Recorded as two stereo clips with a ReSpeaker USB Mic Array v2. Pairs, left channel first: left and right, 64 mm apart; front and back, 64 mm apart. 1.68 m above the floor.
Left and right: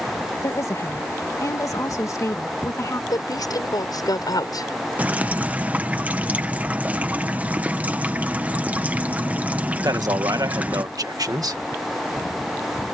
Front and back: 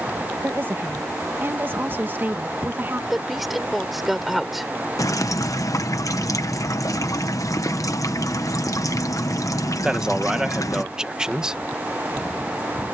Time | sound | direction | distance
0.4 | a woman speaking | 125° left | ?
3.1 | a woman speaking | 90° left | ?
5.0 | dripping | 25° right | ?
9.8 | a man speaking | 100° right | ?